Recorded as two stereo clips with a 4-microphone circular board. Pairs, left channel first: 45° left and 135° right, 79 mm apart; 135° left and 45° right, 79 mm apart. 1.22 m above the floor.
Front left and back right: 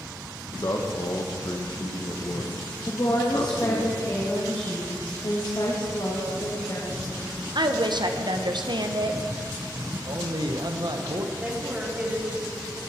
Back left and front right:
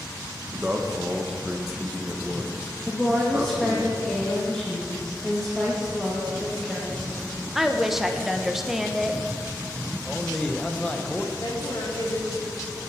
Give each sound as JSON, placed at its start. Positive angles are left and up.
{"t": 0.6, "sound": "a man speaking", "azimuth_deg": 30, "distance_m": 1.3}
{"t": 2.9, "sound": "a woman speaking", "azimuth_deg": 50, "distance_m": 2.0}
{"t": 7.5, "sound": "a woman speaking", "azimuth_deg": -130, "distance_m": 1.0}
{"t": 10.1, "sound": "a man speaking", "azimuth_deg": -150, "distance_m": 1.2}
{"t": 11.4, "sound": "a woman speaking", "azimuth_deg": 155, "distance_m": 3.0}